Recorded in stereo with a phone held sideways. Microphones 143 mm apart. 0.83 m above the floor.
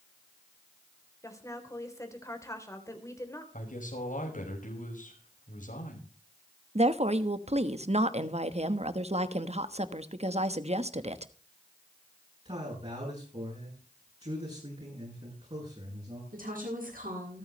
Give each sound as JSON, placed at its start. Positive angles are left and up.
{"t": 1.2, "sound": "a woman speaking", "side_deg": 20, "distance_m": 3.0}
{"t": 3.5, "sound": "a woman speaking", "side_deg": 65, "distance_m": 5.5}
{"t": 6.8, "sound": "a woman speaking", "side_deg": -50, "distance_m": 1.1}
{"t": 12.4, "sound": "a man speaking", "side_deg": -45, "distance_m": 9.5}
{"t": 16.3, "sound": "a woman speaking", "side_deg": -75, "distance_m": 9.0}